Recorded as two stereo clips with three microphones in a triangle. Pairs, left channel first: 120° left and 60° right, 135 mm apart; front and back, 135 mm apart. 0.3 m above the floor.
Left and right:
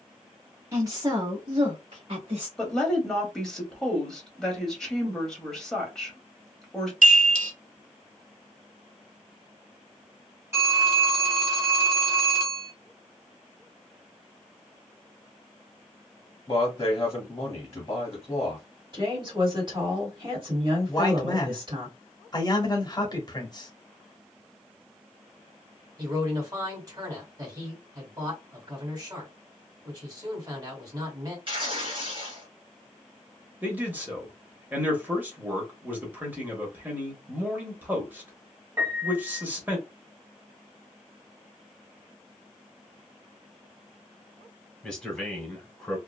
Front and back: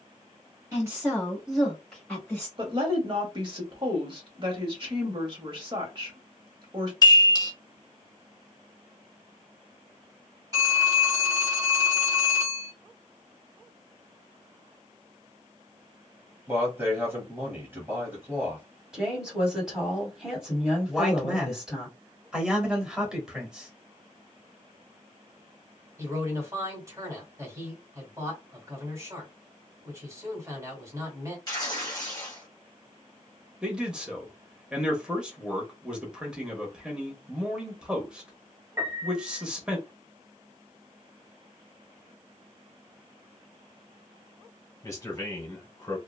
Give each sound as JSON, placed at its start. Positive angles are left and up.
{"t": 0.7, "sound": "a woman speaking", "azimuth_deg": -120, "distance_m": 1.3}
{"t": 2.6, "sound": "a woman speaking", "azimuth_deg": -155, "distance_m": 1.1}
{"t": 7.0, "sound": "a chime", "azimuth_deg": -60, "distance_m": 0.8}
{"t": 10.5, "sound": "a phone ringing", "azimuth_deg": -125, "distance_m": 1.3}
{"t": 16.5, "sound": "a man speaking", "azimuth_deg": 130, "distance_m": 1.4}
{"t": 18.9, "sound": "a woman speaking", "azimuth_deg": -95, "distance_m": 1.9}
{"t": 20.9, "sound": "a man speaking", "azimuth_deg": 100, "distance_m": 1.0}
{"t": 26.0, "sound": "a man speaking", "azimuth_deg": -115, "distance_m": 1.6}
{"t": 31.5, "sound": "tearing paper", "azimuth_deg": -45, "distance_m": 1.5}
{"t": 33.6, "sound": "a man speaking", "azimuth_deg": -110, "distance_m": 0.9}
{"t": 38.8, "sound": "a piano", "azimuth_deg": -120, "distance_m": 1.0}
{"t": 44.8, "sound": "a man speaking", "azimuth_deg": 40, "distance_m": 1.2}